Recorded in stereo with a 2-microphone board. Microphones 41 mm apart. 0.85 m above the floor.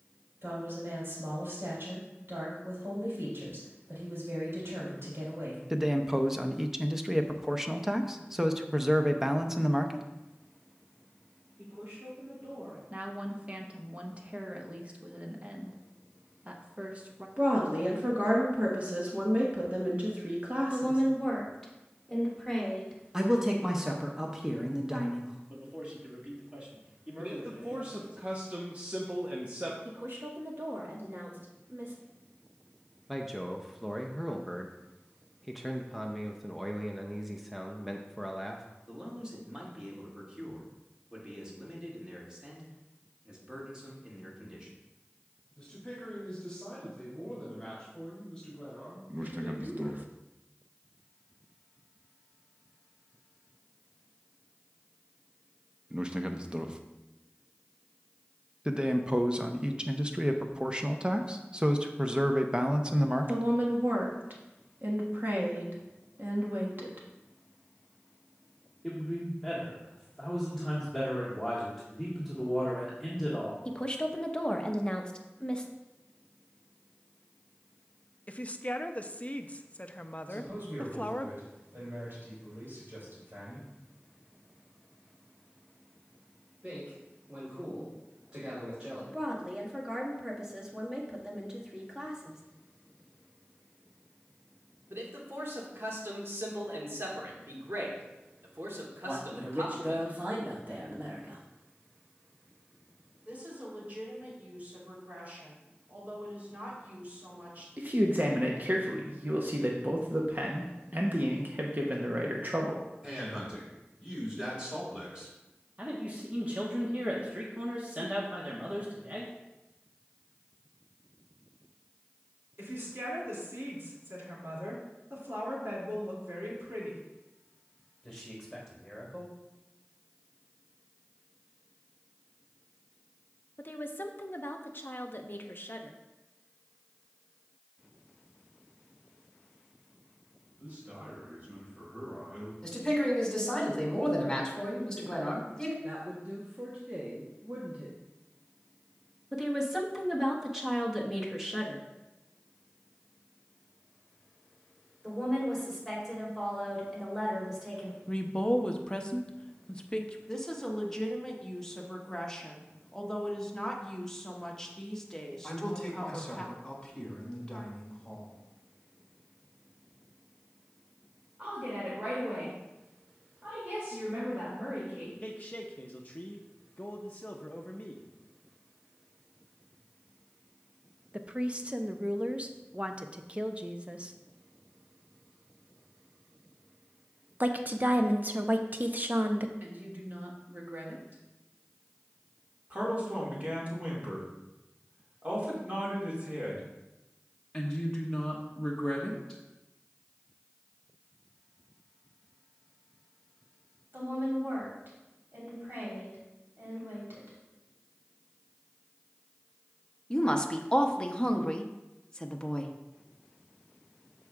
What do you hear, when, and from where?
0.4 s a woman speaking: 65° right (ahead or behind), 3.5 m
5.7 s a man speaking: 10° right (ahead or behind), 0.6 m
11.6 s a woman speaking: 45° right (ahead or behind), 2.5 m
12.9 s a woman speaking: 30° right (ahead or behind), 0.9 m
17.4 s a woman speaking: 35° right (ahead or behind), 1.1 m
20.7 s a woman speaking: 5° left (ahead or behind), 2.5 m
23.1 s a man speaking: 15° right (ahead or behind), 0.7 m
25.5 s a man speaking: 25° right (ahead or behind), 1.9 m
27.2 s a man speaking: 35° right (ahead or behind), 0.8 m
29.9 s a woman speaking: 60° right (ahead or behind), 1.6 m
33.1 s a man speaking: centre (ahead or behind), 0.5 m
38.9 s a man speaking: 20° right (ahead or behind), 2.0 m
45.6 s a man speaking: 10° left (ahead or behind), 2.5 m
49.1 s a man speaking: 45° right (ahead or behind), 0.9 m
55.9 s a man speaking: 20° right (ahead or behind), 0.6 m
58.6 s a man speaking: 20° right (ahead or behind), 0.6 m
63.3 s a woman speaking: 50° right (ahead or behind), 1.4 m
68.8 s a man speaking: centre (ahead or behind), 1.6 m
73.7 s a woman speaking: 20° left (ahead or behind), 0.7 m
78.3 s a woman speaking: 35° left (ahead or behind), 0.5 m
80.3 s a man speaking: 60° right (ahead or behind), 4 m
86.6 s a man speaking: 25° right (ahead or behind), 3.5 m
89.1 s a woman speaking: 15° right (ahead or behind), 1.6 m
94.9 s a man speaking: 75° right (ahead or behind), 1.8 m
99.0 s a man speaking: 40° right (ahead or behind), 4 m
103.2 s a woman speaking: 35° right (ahead or behind), 3.5 m
107.8 s a man speaking: 45° right (ahead or behind), 0.8 m
113.0 s a man speaking: 15° right (ahead or behind), 3 m
115.8 s a man speaking: 35° right (ahead or behind), 1.2 m
122.6 s a woman speaking: 70° right (ahead or behind), 2.5 m
128.0 s a man speaking: 5° right (ahead or behind), 4 m
133.6 s a woman speaking: 55° left (ahead or behind), 0.7 m
140.6 s a man speaking: 30° right (ahead or behind), 4 m
142.6 s a man speaking: 15° left (ahead or behind), 2.5 m
145.8 s a man speaking: 40° right (ahead or behind), 1.0 m
149.3 s a woman speaking: 10° right (ahead or behind), 1.2 m
155.0 s a woman speaking: 5° right (ahead or behind), 3 m
158.1 s a woman speaking: 20° left (ahead or behind), 0.7 m
160.3 s a woman speaking: 10° left (ahead or behind), 1.0 m
165.4 s a man speaking: 15° left (ahead or behind), 1.7 m
171.4 s a woman speaking: 35° right (ahead or behind), 2.5 m
175.2 s a man speaking: 35° left (ahead or behind), 0.6 m
181.1 s a woman speaking: 30° right (ahead or behind), 0.6 m
187.4 s a woman speaking: 40° right (ahead or behind), 0.7 m
189.6 s a woman speaking: 45° right (ahead or behind), 1.5 m
192.7 s a man speaking: 35° right (ahead or behind), 2 m
197.5 s a woman speaking: 10° left (ahead or behind), 0.9 m
203.9 s a woman speaking: 60° right (ahead or behind), 4 m
210.1 s a woman speaking: 20° left (ahead or behind), 0.7 m